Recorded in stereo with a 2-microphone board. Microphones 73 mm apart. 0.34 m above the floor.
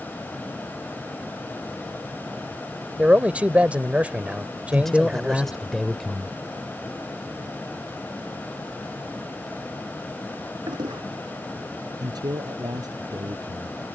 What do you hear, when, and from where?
3.0 s a man speaking: 20° right (ahead or behind)
4.7 s a man speaking: 5° left (ahead or behind)
10.7 s a toilet flushing: 80° right
12.0 s a man speaking: 75° right (ahead or behind)